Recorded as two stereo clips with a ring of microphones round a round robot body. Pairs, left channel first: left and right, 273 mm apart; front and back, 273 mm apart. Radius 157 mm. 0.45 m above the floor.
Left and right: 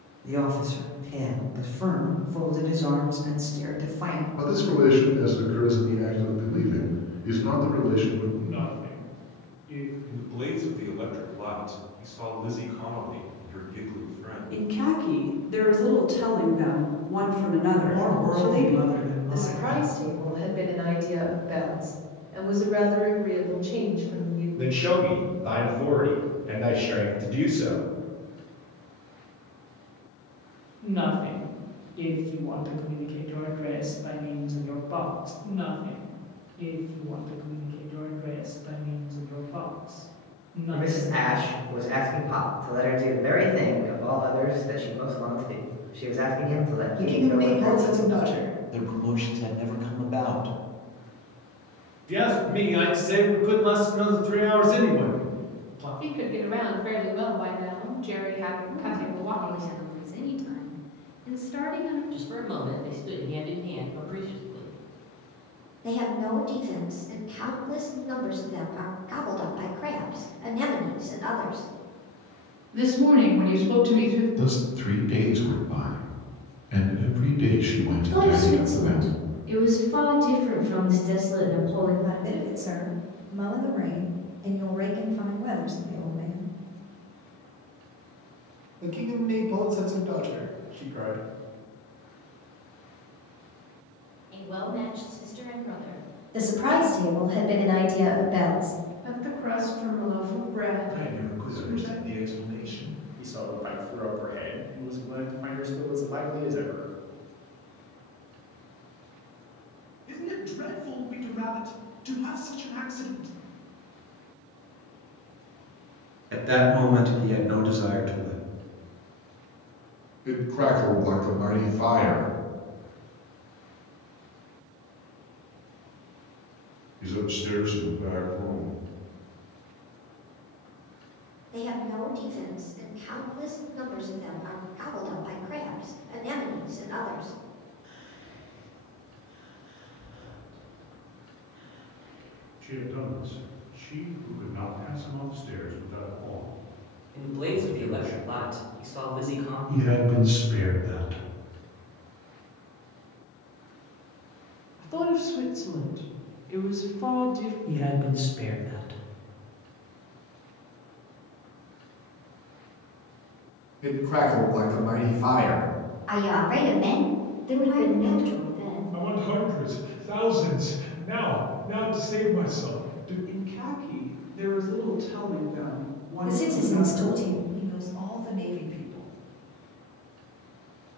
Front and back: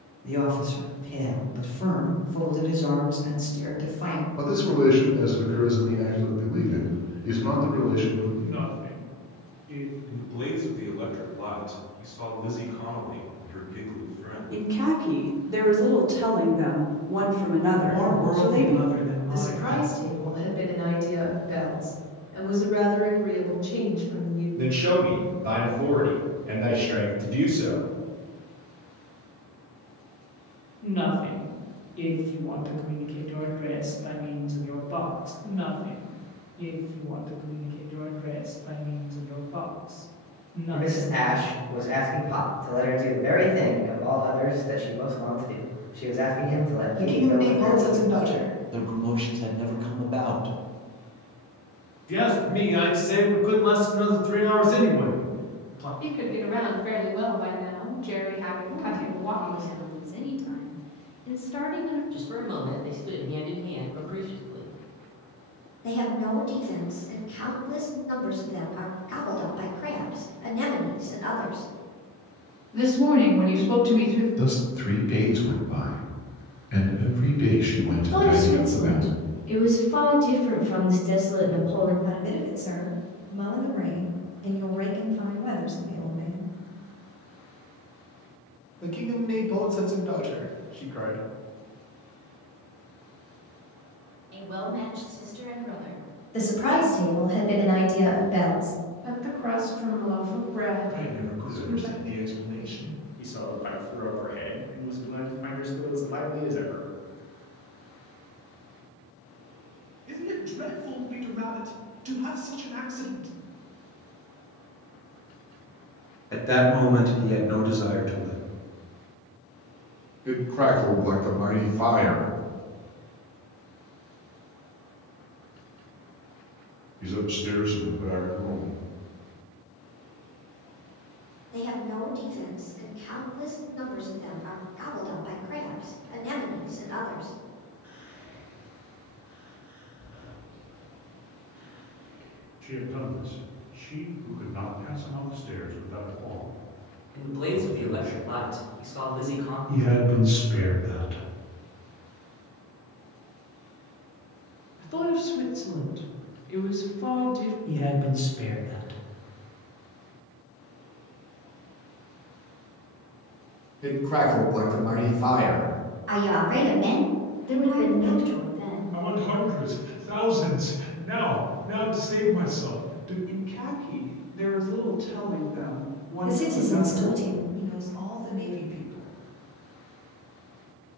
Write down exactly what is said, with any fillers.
The officer, pale but firm, folded his arms and stared defiantly. But this relation, as it occurs in the act of believing, is not the relation. Nothing. It. In the blaze of the electric light, he saw Lizzie Connolly and her giggling friend. In khaki, there is little telling them one from another. More worldly so mother than mine. The surprise table had been an idea of Belle's, and was a rather agreeable change from the usual. Then show me thine authority, and thy strength to do so. Nothing. If you want to communicate your address by means of your box. Nothing. If you want to communicate your address by means of your box. Nothing. Missus Ashe was asking Pop to let her do the very thing of all others that she most longed to do. She was asking him to let Licking Kitty of Naples isn't better. Their promotions had never come about. If you ask me, I'd say we couldn't last another three hours anyway. Plus, he could get around fairly well by now, Jerry having oh, cut him walking stock. Now lose any time in starting an. Just for a moment, they stood hand in hand capriciously. They have no defense, and countless numbers of them are gobbled up by crabs, anemones, and others. This morning, when you spoke to me through the... Thus three days went by, and every day she went and tidied up the bath. It was far different from this desolate Napoleon. Not a bit of it, sir. Mow in the rain, and you'll rake in fine weather, said the old man. The king of Naples has a daughter, she cried. A well-matched sister and brother. The surprise table had been an idea of Belle's. Cut the crust from a loaf of bread. I never could understand the explanation. He saw the pipe through up her head and was glad to find her still as lively as ever. Isn't it dreadful, Peter Rabbit, to have such an accident? At that moment, he had no desire to live. It crackled like a mighty fire. He's upstairs in the back room. They have no defense, and countless numbers of them are gobbled up by crabs, anemones, and others. She had done this. She who could not pass him up the stairs without a fall. In the blaze of the electric light, he saw Lizzie Connolly. He had been spared that. I thought of Switzerland. It was far different. He had been spared that. It crackled like a mighty fire. Are you afraid of men? There would have been no joy then. I want hundreds, thousands, now, now to save myself. To... In khaki, there is little telling them one The citizens told him. He knows all the Navy people.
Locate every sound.
0.2 s a man speaking: 20° right, 1.1 m
4.4 s a man speaking: 75° left, 1.5 m
8.3 s a woman speaking: 145° left, 1.4 m
10.1 s a man speaking: 30° right, 2.0 m
14.5 s a woman speaking: 105° left, 1.2 m
17.8 s a man speaking: 100° left, 1.8 m
19.3 s a woman speaking: 35° right, 1.6 m
24.6 s a man speaking: 175° right, 0.9 m
30.8 s a woman speaking: 30° left, 0.9 m
35.4 s a woman speaking: 75° right, 1.3 m
40.7 s a man speaking: 50° right, 1.6 m
47.0 s a man speaking: 55° right, 1.9 m
48.7 s a man speaking: 125° left, 0.8 m
52.1 s a man speaking: 40° right, 1.4 m
56.0 s a woman speaking: 35° right, 1.5 m
58.7 s a woman speaking: 60° left, 0.8 m
62.1 s a man speaking: 135° right, 0.8 m
65.8 s a woman speaking: 5° right, 0.9 m
72.7 s a woman speaking: 75° right, 1.4 m
74.4 s a man speaking: 30° left, 1.4 m
78.0 s a woman speaking: 55° right, 1.4 m
82.0 s a woman speaking: 25° right, 0.8 m
88.8 s a man speaking: 85° right, 0.8 m
94.3 s a woman speaking: 170° right, 1.2 m
96.3 s a woman speaking: 35° right, 1.5 m
99.0 s a woman speaking: 95° right, 1.5 m
100.9 s a man speaking: 110° right, 1.6 m
103.2 s a man speaking: 20° right, 1.1 m
110.1 s a man speaking: 140° left, 1.0 m
116.3 s a man speaking: 75° right, 0.9 m
120.2 s a man speaking: 100° left, 1.2 m
127.0 s a man speaking: 120° right, 1.4 m
131.5 s a woman speaking: 35° right, 1.8 m
137.8 s whispering: 100° right, 0.9 m
142.6 s a man speaking: 95° right, 1.2 m
147.1 s a man speaking: 40° right, 1.8 m
149.7 s a man speaking: 90° right, 2.0 m
154.8 s a woman speaking: 15° left, 0.8 m
157.7 s a man speaking: 15° left, 0.8 m
163.8 s a man speaking: 70° left, 1.6 m
166.1 s a woman speaking: 175° left, 1.6 m
167.4 s a woman speaking: 35° left, 1.0 m
168.9 s a man speaking: 160° right, 1.0 m
173.2 s a woman speaking: 40° right, 1.9 m
176.2 s a woman speaking: 140° left, 0.9 m
177.6 s a woman speaking: 115° left, 1.1 m